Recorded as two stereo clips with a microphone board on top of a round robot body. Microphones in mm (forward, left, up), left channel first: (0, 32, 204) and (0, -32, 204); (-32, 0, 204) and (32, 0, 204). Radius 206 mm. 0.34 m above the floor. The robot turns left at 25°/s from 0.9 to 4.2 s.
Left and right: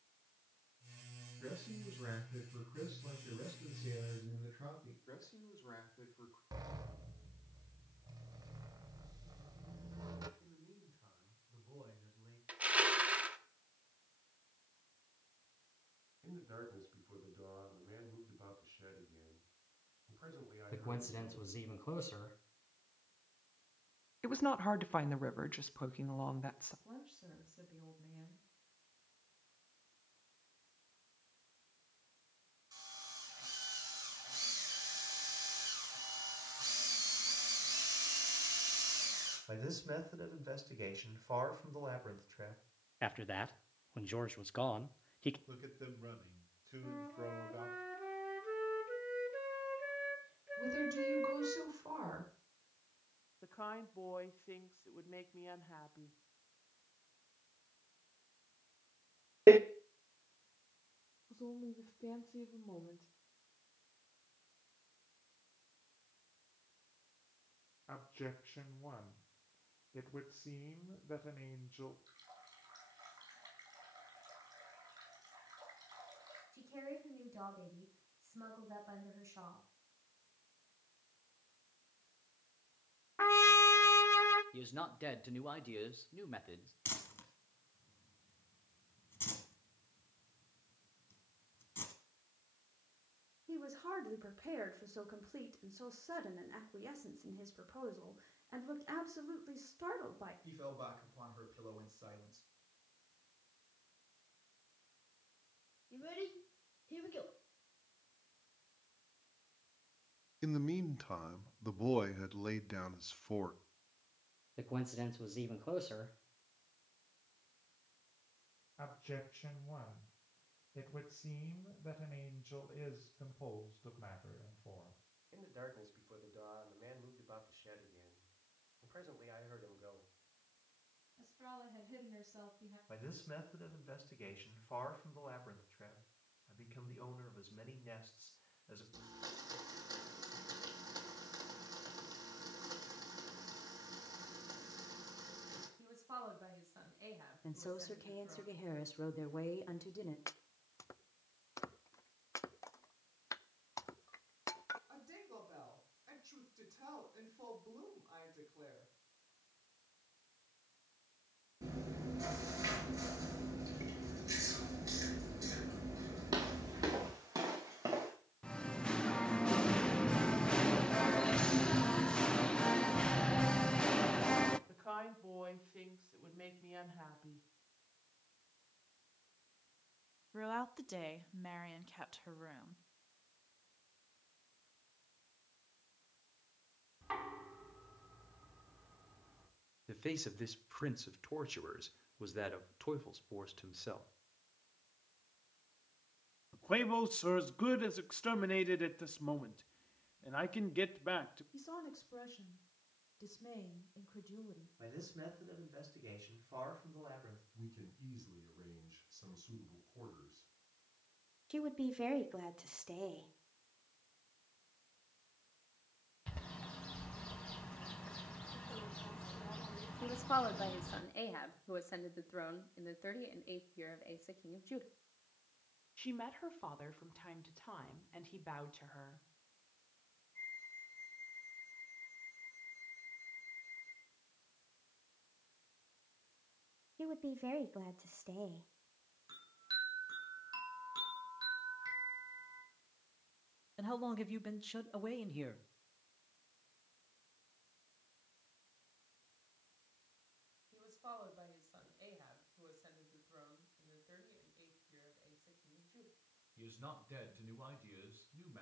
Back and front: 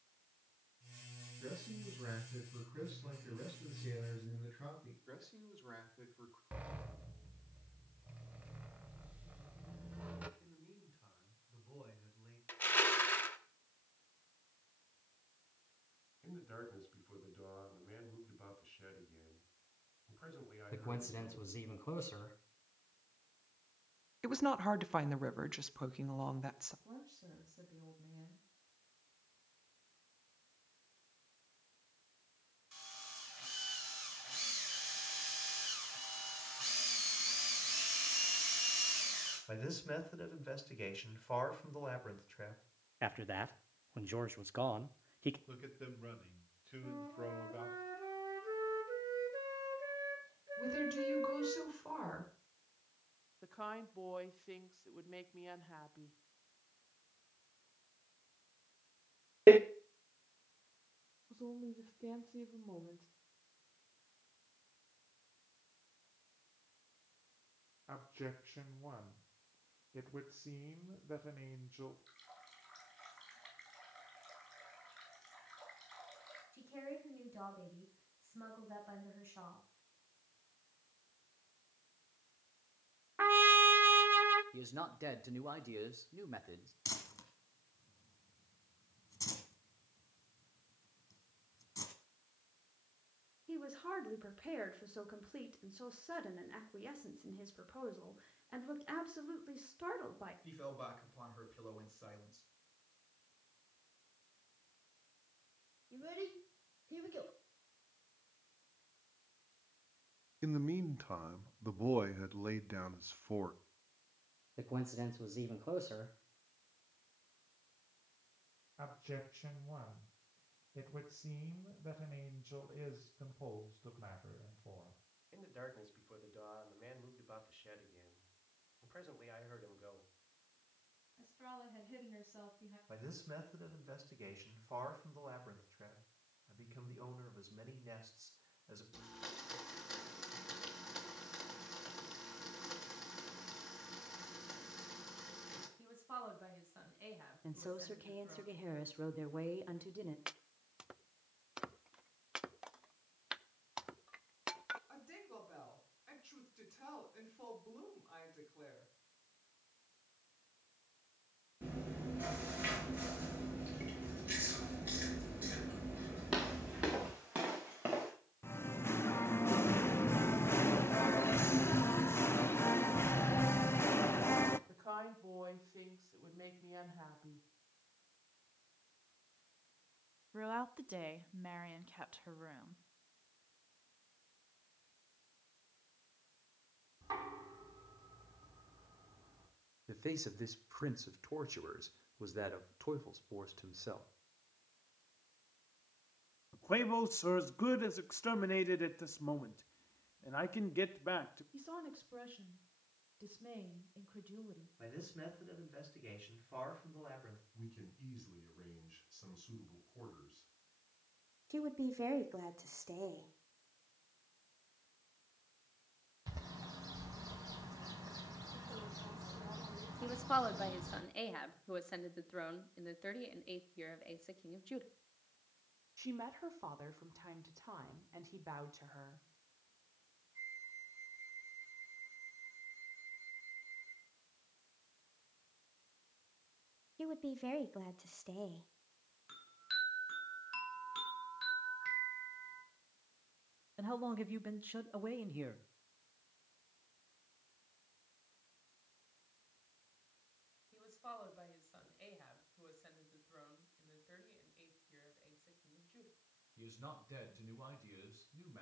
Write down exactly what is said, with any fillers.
Dressing was rafted for Chris like the rest of the sailors in the tropics. Dressing was rafted for In the meantime, the boy had laid In the darkness before the dawn, the man moved about the shed again, and presently I The heard coincidence was even closer. It was not hard to find the river just poking along that side. Lunch, sir, said the old man. By this method of investigation, far from the labyrinth trap. After that, when George was gone, he Look at them running to and fro about. Whither do you go so far? The kind boy thinks it would make me unhappy. It was only the fancy of a moment. Objection one. It would seem that an angel... She carried her new doll baby smuggled up under her shawl. He is not dead to new ideas, new methods. He was hardly prepared for so complete and so sudden an acquiescence in his proposal, and looked absolutely startled by it. He fell back upon her pillow in silence. You ready? Here we go. In the meantime, the boy had laid down his fork. The coincidence was even closer. Objection one. It would seem that an angel is composed of matter and form. In the darkness before the dawn, the man moved about the shed again, and presently I heard him go. Estralla had hidden herself behind... By this method of investigation, far from the labyrinth trap, I become the owner of as many nests as... A... He was followed by his son Ahab. And so Sir Kay and Sir Gaheris rode their way unto Dinnet. A dingle bell, and truth to tell, in full bloom, I declare. The kind boy thinks it would make me unhappy. Throughout the day, Marian kept her room. The face of this prince of torturers was that of Teufelsborst himself. The Quabos are as good as exterminated at this moment, and I can get back to... He saw an expression, dismay, incredulity. By this method of investigation, far from the labyrinth, we can easily arrange some suitable quarters. She would be very glad to stay. He was followed by his son Ahab, who ascended the throne in the thirty-eighth year of Asa, king of Judah. She met her father from time to time, and he bowed to her. She would be very glad to stay. And how long have you been shut away in here? He was followed by his son Ahab, who ascended the throne in the thirty-eighth year of Asa, king of Judah. He is not dead to new ideas, new methods.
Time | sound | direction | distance
1.4 | a man speaking | 15° right | 8.5 m
5.1 | a man speaking | 85° left | 2.5 m
6.5 | a sliding door | 70° right | 0.8 m
10.4 | a man speaking | 80° right | 7 m
12.5 | crushing | 145° right | 1.4 m
16.2 | a man speaking | 90° right | 6 m
20.7 | a man speaking | 125° left | 2 m
24.2 | a woman speaking | 70° left | 1.2 m
26.9 | a woman speaking | 20° right | 3.5 m
32.7 | a drill | 85° right | 7 m
39.5 | a man speaking | 95° right | 3.5 m
43.0 | a man speaking | 30° left | 1.0 m
45.5 | a man speaking | 70° right | 3 m
46.8 | a flute | 20° right | 1.9 m
50.6 | a woman speaking | 85° right | 6 m
53.4 | a woman speaking | 85° left | 1.4 m
59.5 | a door slam | 50° right | 1.0 m
61.3 | a woman speaking | 55° left | 2 m
67.9 | a man speaking | 40° left | 2.0 m
72.1 | a running tap | 90° right | 6 m
76.5 | a woman speaking | 55° right | 5 m
83.2 | a trumpet | 50° left | 0.8 m
84.5 | a man speaking | 25° left | 1.5 m
86.8 | crumpling | 145° left | 1.5 m
93.5 | a woman speaking | 70° right | 2.5 m
100.4 | a man speaking | 85° right | 6.5 m
105.9 | a child speaking | 40° left | 2.5 m
110.4 | a man speaking | 10° left | 1.0 m
114.6 | a man speaking | 5° right | 1.6 m
118.8 | a man speaking | 30° left | 3 m
125.3 | a man speaking | 80° right | 3 m
131.2 | a woman speaking | 60° right | 8 m
132.9 | a man speaking | 30° left | 3.5 m
138.9 | a blender | 85° right | 2.5 m
145.8 | a woman speaking | 60° right | 5.5 m
147.4 | a woman speaking | 55° left | 2 m
150.3 | chopping | 75° left | 0.6 m
154.9 | a woman speaking | 80° right | 6.5 m
161.6 | chewing | 65° right | 6.5 m
166.3 | footsteps | 80° right | 3 m
168.4 | singing | 160° left | 0.7 m
174.7 | a woman speaking | 20° right | 3.5 m
180.3 | a woman speaking | 5° right | 1.0 m
187.0 | knocking | 15° right | 4 m
189.9 | a man speaking | 5° right | 1.6 m
196.5 | a man speaking | 155° left | 1.1 m
201.5 | a woman speaking | 60° left | 2.5 m
204.8 | a man speaking | 75° right | 8.5 m
207.5 | a man speaking | 85° right | 7 m
211.5 | a woman speaking | 15° right | 1.8 m
216.3 | a bird | 20° left | 3 m
220.0 | a woman speaking | 105° left | 1.8 m
226.0 | a woman speaking | 20° left | 1.8 m
230.3 | a flute | 35° left | 2 m
237.0 | a woman speaking | 95° right | 1.2 m
239.3 | a chime | 85° right | 5 m
243.8 | a man speaking | 5° left | 1.5 m
250.7 | a woman speaking | 95° right | 4 m
256.6 | a man speaking | 35° right | 5 m